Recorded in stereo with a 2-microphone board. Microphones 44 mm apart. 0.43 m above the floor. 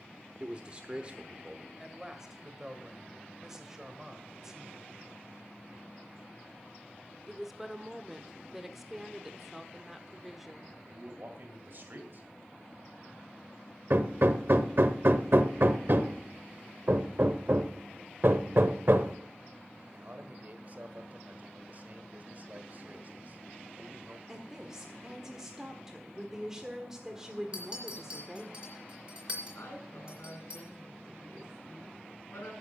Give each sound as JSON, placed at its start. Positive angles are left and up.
{"t": 0.4, "sound": "a man speaking", "side_deg": -25, "distance_m": 1.0}
{"t": 1.8, "sound": "a man speaking", "side_deg": -10, "distance_m": 1.7}
{"t": 7.3, "sound": "a woman speaking", "side_deg": -5, "distance_m": 0.8}
{"t": 10.9, "sound": "a man speaking", "side_deg": -50, "distance_m": 2.5}
{"t": 13.9, "sound": "hammering", "side_deg": -60, "distance_m": 0.7}
{"t": 19.9, "sound": "a man speaking", "side_deg": -40, "distance_m": 1.4}
{"t": 24.3, "sound": "a woman speaking", "side_deg": -15, "distance_m": 1.4}
{"t": 27.5, "sound": "a clink", "side_deg": -20, "distance_m": 3.5}
{"t": 29.6, "sound": "a woman speaking", "side_deg": 75, "distance_m": 5.0}